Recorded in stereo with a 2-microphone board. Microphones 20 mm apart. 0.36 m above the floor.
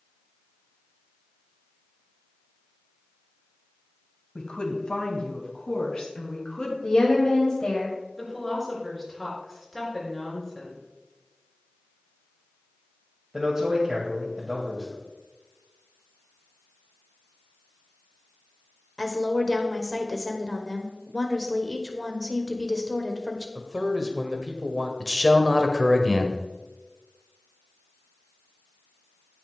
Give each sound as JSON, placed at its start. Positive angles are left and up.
{"t": 4.3, "sound": "a woman speaking", "side_deg": 55, "distance_m": 1.9}
{"t": 6.8, "sound": "a woman speaking", "side_deg": 40, "distance_m": 1.7}
{"t": 8.2, "sound": "a woman speaking", "side_deg": 0, "distance_m": 4.0}
{"t": 13.3, "sound": "a man speaking", "side_deg": -30, "distance_m": 2.0}
{"t": 19.0, "sound": "a woman speaking", "side_deg": 25, "distance_m": 1.3}
{"t": 23.6, "sound": "a man speaking", "side_deg": -35, "distance_m": 1.3}
{"t": 25.0, "sound": "a man speaking", "side_deg": 20, "distance_m": 1.1}